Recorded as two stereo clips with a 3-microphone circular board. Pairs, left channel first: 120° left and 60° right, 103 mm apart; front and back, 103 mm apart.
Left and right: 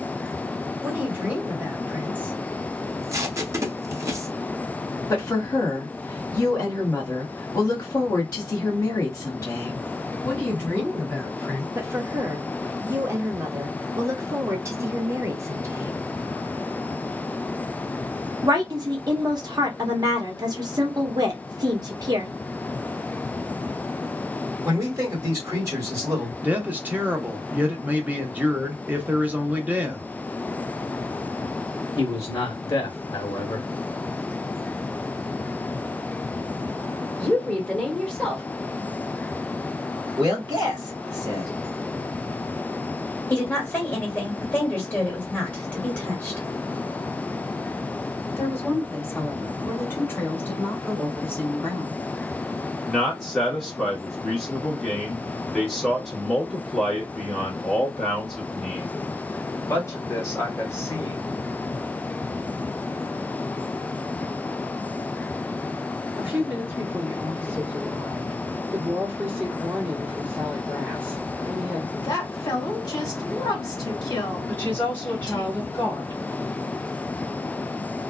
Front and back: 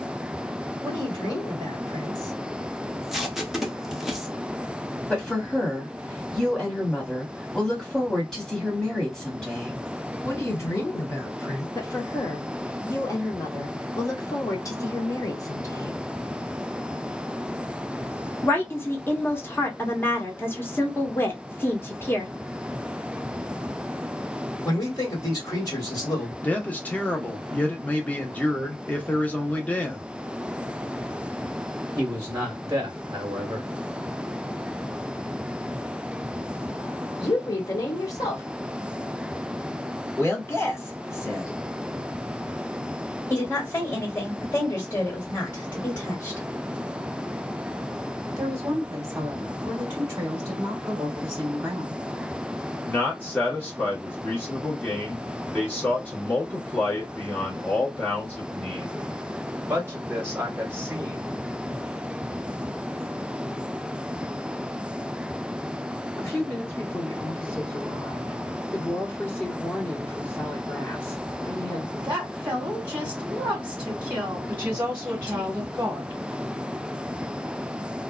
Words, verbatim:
What are you dreaming about, Prince? But for her, you and her mother will look forward to see her married someday. What are you dreaming about, Prince? But for her, you and her mother will look forward to see her married someday. Right into the inmost heart of a matter does her simple wit seem to peer. When we think of these creatures as little... Death is terrible, yet it may be endured if there is only death. He was not deaf, however. You read the name yourself. Well, guess, he said. He did not say anything, but they understood it was not to be touched. There was one place, however, where the two trails did not provoke the same ground. Not satisfied with reasonable gain, they sought to multiply it beyond all bounds of need. Much of this I have seen. A few minutes before the officers arrived, the dwarf received warning from Sally Grass. That fellow just loves to kill. But she is also a child of God.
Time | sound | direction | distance
0.8 | a woman speaking | straight ahead | 1.5 m
2.9 | tape being pulled | 95° right | 0.6 m
5.1 | a woman speaking | 75° left | 1.7 m
10.2 | a woman speaking | 55° left | 1.8 m
11.8 | a woman speaking | 25° right | 0.8 m
18.4 | a woman speaking | 60° right | 0.9 m
24.6 | a man speaking | 25° right | 1.7 m
26.4 | a man speaking | 35° right | 0.7 m
32.0 | a man speaking | 140° left | 0.9 m
37.2 | a woman speaking | 40° left | 1.3 m
40.2 | a man speaking | 45° right | 1.5 m
43.3 | a woman speaking | 55° left | 1.7 m
48.4 | a woman speaking | 170° left | 0.9 m
52.9 | a man speaking | 35° left | 1.2 m
59.7 | a woman speaking | 140° left | 1.4 m
66.2 | a woman speaking | 30° right | 1.3 m
72.0 | a woman speaking | 115° left | 1.6 m
74.5 | a woman speaking | 150° left | 1.3 m